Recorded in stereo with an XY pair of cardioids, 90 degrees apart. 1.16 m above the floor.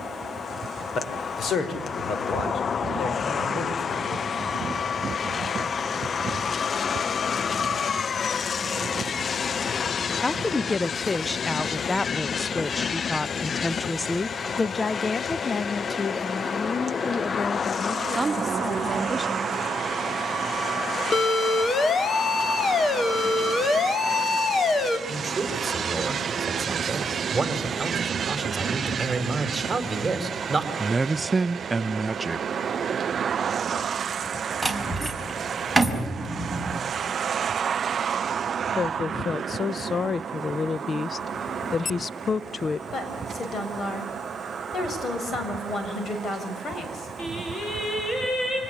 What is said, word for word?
But the surgeon can help you watch. How could he get a fish out with that little switch, he thought contemptuously. The gigantic magnitude and immediately aware that much something of his ambition. One of the healthy precautions I need to bear in mind shall be this, not medicine and magic. Poker felt so sorry for the little beast that he spoke to it. But, said Danglars, there is still a sum of one hundred thousand francs.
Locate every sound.
0.9 s a man speaking: 60° left, 5.5 m
10.2 s a woman speaking: 25° left, 0.7 m
14.6 s a woman speaking: 35° left, 0.9 m
18.1 s a woman speaking: 10° right, 3 m
21.1 s a siren: 45° left, 2.5 m
25.1 s a man speaking: 20° right, 5 m
30.8 s a man speaking: 20° right, 0.5 m
34.6 s a door slam: straight ahead, 5.5 m
38.7 s a woman speaking: 50° left, 0.6 m
42.9 s a woman speaking: 50° left, 6.5 m
47.2 s singing: 35° left, 8 m